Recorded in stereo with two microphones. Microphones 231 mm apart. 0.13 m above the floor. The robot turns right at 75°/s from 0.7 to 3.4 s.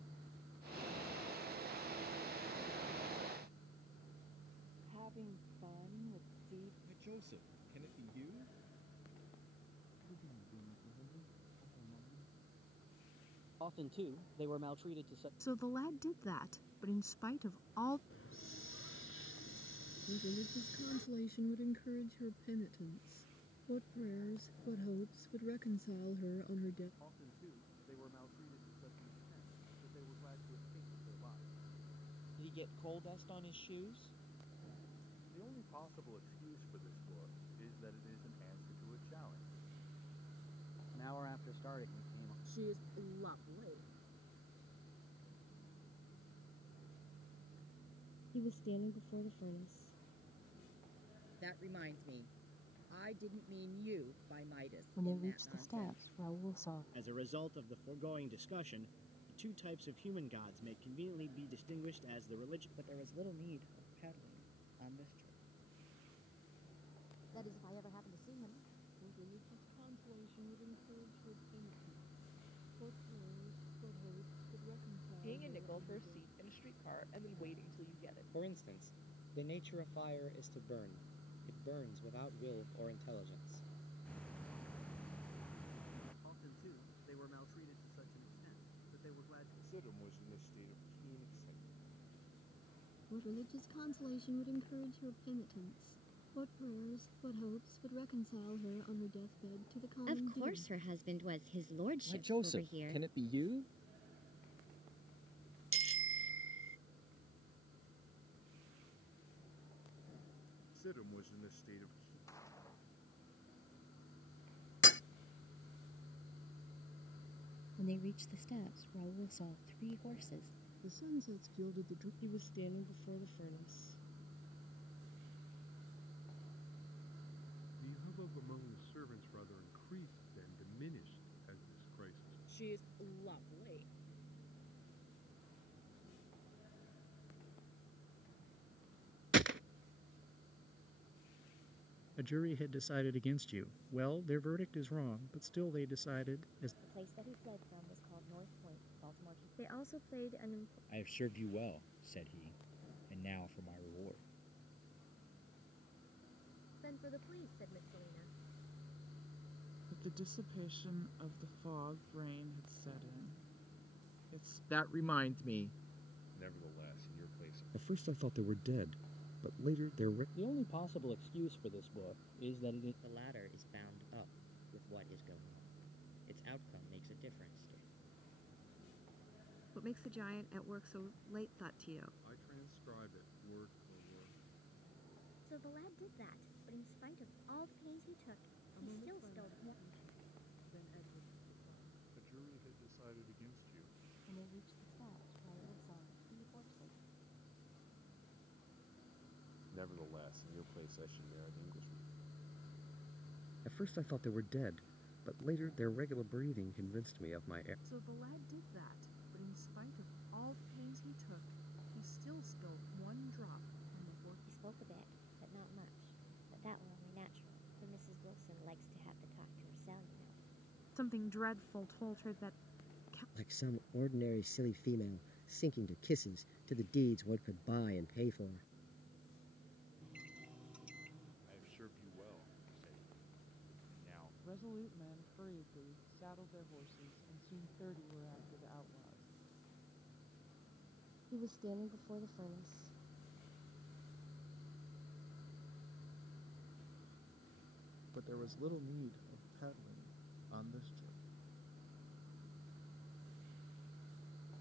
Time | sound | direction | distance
4.9 | a woman speaking | 25° right (ahead or behind) | ?
6.8 | a man speaking | 50° right (ahead or behind) | ?
10.0 | a man speaking | 25° left (ahead or behind) | ?
13.6 | a man speaking | 25° right (ahead or behind) | ?
15.4 | a woman speaking | 15° left (ahead or behind) | ?
18.1 | a hiss | 65° left (ahead or behind) | ?
20.1 | a woman speaking | 45° left (ahead or behind) | ?
27.0 | a man speaking | 10° left (ahead or behind) | ?
32.4 | a man speaking | 20° left (ahead or behind) | ?
35.3 | a man speaking | 10° left (ahead or behind) | ?
40.9 | a man speaking | 15° left (ahead or behind) | ?
42.5 | a woman speaking | 65° right (ahead or behind) | ?
48.3 | a woman speaking | 70° left (ahead or behind) | ?
51.4 | a woman speaking | 55° right (ahead or behind) | ?
55.0 | a woman speaking | 10° left (ahead or behind) | ?
56.9 | a man speaking | 30° right (ahead or behind) | ?
62.8 | a man speaking | 40° right (ahead or behind) | ?
67.3 | a woman speaking | 20° left (ahead or behind) | ?
69.0 | a woman speaking | 25° right (ahead or behind) | ?
75.2 | a woman speaking | 35° left (ahead or behind) | ?
78.3 | a man speaking | 55° left (ahead or behind) | ?
84.0 | ticking | 5° left (ahead or behind) | ?
86.2 | a man speaking | 80° left | ?
89.6 | a man speaking | 30° left (ahead or behind) | ?
93.1 | a woman speaking | 20° left (ahead or behind) | ?
100.1 | a woman speaking | 35° right (ahead or behind) | ?
102.1 | a man speaking | 20° right (ahead or behind) | ?
105.7 | a bicycle bell | 70° right (ahead or behind) | ?
110.8 | a man speaking | 75° left (ahead or behind) | ?
112.3 | a gunshot | 15° left (ahead or behind) | ?
114.8 | hammering | 60° left (ahead or behind) | ?
117.8 | a woman speaking | 35° left (ahead or behind) | ?
120.8 | a woman speaking | 55° right (ahead or behind) | ?
122.2 | a woman speaking | 65° left (ahead or behind) | ?
127.8 | a man speaking | 75° left (ahead or behind) | ?
132.5 | a woman speaking | 50° left (ahead or behind) | ?
139.3 | a gunshot | 55° right (ahead or behind) | ?
142.2 | a man speaking | centre (ahead or behind) | ?
146.8 | a woman speaking | 25° right (ahead or behind) | ?
149.6 | a woman speaking | 10° left (ahead or behind) | ?
150.9 | a man speaking | 35° left (ahead or behind) | ?
156.8 | a woman speaking | 50° left (ahead or behind) | ?
159.9 | a woman speaking | 25° right (ahead or behind) | ?
164.7 | a woman speaking | 5° left (ahead or behind) | ?
166.3 | a man speaking | 45° left (ahead or behind) | ?
167.7 | a man speaking | 35° right (ahead or behind) | ?
170.3 | a man speaking | 30° left (ahead or behind) | ?
173.0 | a man speaking | 60° right (ahead or behind) | ?
179.8 | a woman speaking | 5° right (ahead or behind) | ?
182.2 | a man speaking | 70° left (ahead or behind) | ?
185.5 | a woman speaking | 50° left (ahead or behind) | ?
188.7 | a woman speaking | 60° left (ahead or behind) | ?
192.2 | a man speaking | 10° right (ahead or behind) | ?
194.3 | a woman speaking | 15° left (ahead or behind) | ?
199.7 | a man speaking | 20° right (ahead or behind) | ?
203.7 | a man speaking | 5° left (ahead or behind) | ?
207.8 | a woman speaking | 70° right (ahead or behind) | ?
214.5 | a woman speaking | 30° right (ahead or behind) | ?
221.0 | a woman speaking | 10° left (ahead or behind) | ?
223.3 | a man speaking | 45° left (ahead or behind) | ?
230.0 | a microwave | 5° right (ahead or behind) | ?
231.4 | a man speaking | 5° right (ahead or behind) | ?
234.4 | a woman speaking | 5° left (ahead or behind) | ?
241.3 | a woman speaking | 20° right (ahead or behind) | ?
248.2 | a man speaking | 60° right (ahead or behind) | ?